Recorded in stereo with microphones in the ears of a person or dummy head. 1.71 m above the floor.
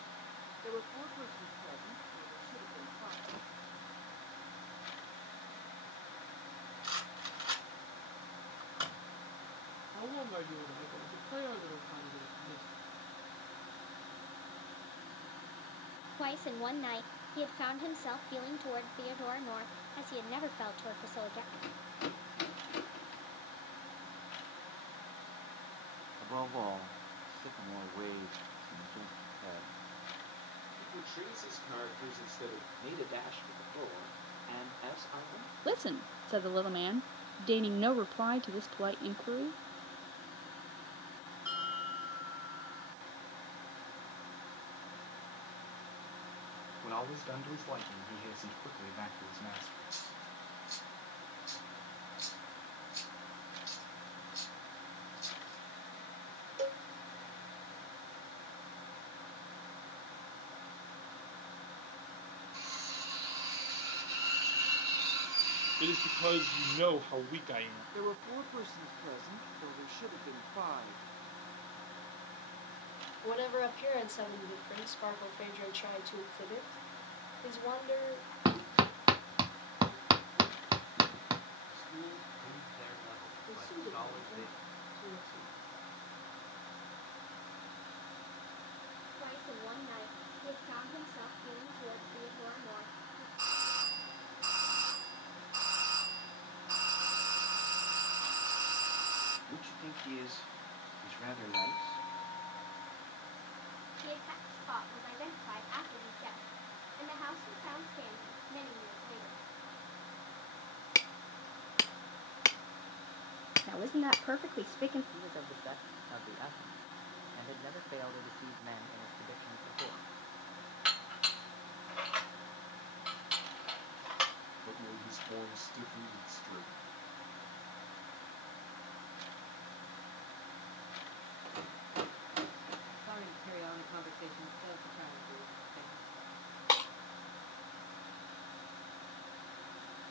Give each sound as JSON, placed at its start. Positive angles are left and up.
{"t": 0.6, "sound": "a woman speaking", "side_deg": -5, "distance_m": 0.8}
{"t": 3.2, "sound": "a gunshot", "side_deg": -60, "distance_m": 0.9}
{"t": 6.8, "sound": "a rattle", "side_deg": -25, "distance_m": 5.0}
{"t": 9.9, "sound": "a woman speaking", "side_deg": -25, "distance_m": 2.5}
{"t": 16.2, "sound": "a woman speaking", "side_deg": 25, "distance_m": 1.0}
{"t": 21.5, "sound": "a rattle", "side_deg": 60, "distance_m": 1.3}
{"t": 26.2, "sound": "a man speaking", "side_deg": -30, "distance_m": 1.1}
{"t": 30.8, "sound": "a man speaking", "side_deg": -25, "distance_m": 5.0}
{"t": 32.7, "sound": "a man speaking", "side_deg": -35, "distance_m": 3.5}
{"t": 35.6, "sound": "a woman speaking", "side_deg": -30, "distance_m": 0.7}
{"t": 41.5, "sound": "a bell", "side_deg": -10, "distance_m": 4.5}
{"t": 46.8, "sound": "a man speaking", "side_deg": 5, "distance_m": 1.8}
{"t": 49.9, "sound": "a dropped coin", "side_deg": 15, "distance_m": 4.5}
{"t": 56.6, "sound": "a cowbell", "side_deg": -40, "distance_m": 1.3}
{"t": 62.5, "sound": "cutlery clinking", "side_deg": -25, "distance_m": 2.5}
{"t": 65.8, "sound": "a man speaking", "side_deg": -45, "distance_m": 1.0}
{"t": 67.9, "sound": "a woman speaking", "side_deg": -60, "distance_m": 0.8}
{"t": 73.2, "sound": "a woman speaking", "side_deg": 45, "distance_m": 1.9}
{"t": 78.5, "sound": "hammering", "side_deg": -25, "distance_m": 1.2}
{"t": 81.7, "sound": "a man speaking", "side_deg": 15, "distance_m": 5.0}
{"t": 83.5, "sound": "a woman speaking", "side_deg": 20, "distance_m": 4.5}
{"t": 89.2, "sound": "a woman speaking", "side_deg": -25, "distance_m": 4.0}
{"t": 93.4, "sound": "a doorbell", "side_deg": -20, "distance_m": 1.4}
{"t": 99.5, "sound": "a man speaking", "side_deg": 0, "distance_m": 4.0}
{"t": 101.5, "sound": "a bell", "side_deg": 20, "distance_m": 4.0}
{"t": 104.0, "sound": "a woman speaking", "side_deg": -15, "distance_m": 2.5}
{"t": 111.0, "sound": "hammering", "side_deg": 15, "distance_m": 0.6}
{"t": 113.7, "sound": "a woman speaking", "side_deg": -15, "distance_m": 1.3}
{"t": 115.1, "sound": "a man speaking", "side_deg": -25, "distance_m": 0.8}
{"t": 119.8, "sound": "dishes clattering", "side_deg": -5, "distance_m": 4.0}
{"t": 124.7, "sound": "a man speaking", "side_deg": -50, "distance_m": 3.0}
{"t": 131.4, "sound": "a rattle", "side_deg": -50, "distance_m": 1.0}
{"t": 132.9, "sound": "a man speaking", "side_deg": -45, "distance_m": 1.1}
{"t": 136.7, "sound": "breaking glass", "side_deg": 20, "distance_m": 3.0}